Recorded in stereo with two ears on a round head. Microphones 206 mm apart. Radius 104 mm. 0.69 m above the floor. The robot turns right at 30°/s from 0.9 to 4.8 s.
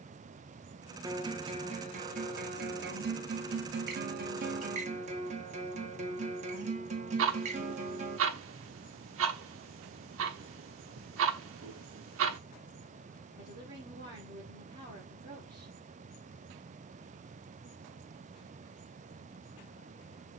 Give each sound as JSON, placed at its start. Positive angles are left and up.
{"t": 1.0, "sound": "a guitar", "azimuth_deg": -155, "distance_m": 1.3}
{"t": 7.2, "sound": "ticking", "side_deg": -60, "distance_m": 1.2}
{"t": 13.4, "sound": "a woman speaking", "side_deg": -50, "distance_m": 3.5}